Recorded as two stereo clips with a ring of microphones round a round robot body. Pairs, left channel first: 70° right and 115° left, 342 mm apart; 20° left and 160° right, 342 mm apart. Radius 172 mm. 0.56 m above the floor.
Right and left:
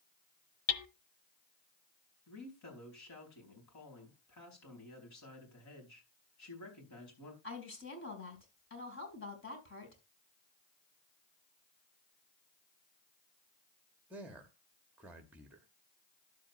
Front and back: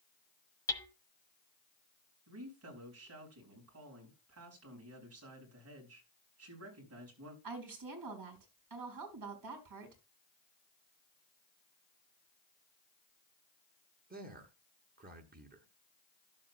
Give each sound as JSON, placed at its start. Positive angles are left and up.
{"t": 0.7, "sound": "hammering", "azimuth_deg": -60, "distance_m": 0.9}
{"t": 2.3, "sound": "a woman speaking", "azimuth_deg": -110, "distance_m": 5.0}
{"t": 7.4, "sound": "a woman speaking", "azimuth_deg": -125, "distance_m": 4.5}
{"t": 14.1, "sound": "a man speaking", "azimuth_deg": -170, "distance_m": 1.2}